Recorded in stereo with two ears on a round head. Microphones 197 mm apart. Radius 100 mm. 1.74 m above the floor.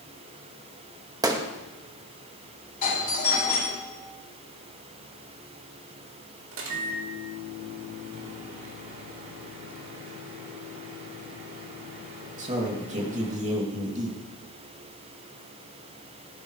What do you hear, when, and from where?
1.2 s a gunshot: 15° right (ahead or behind), 1.4 m
2.8 s a doorbell: 40° left (ahead or behind), 6.5 m
6.5 s a microwave: 55° right (ahead or behind), 3 m
12.4 s a man speaking: 30° right (ahead or behind), 3 m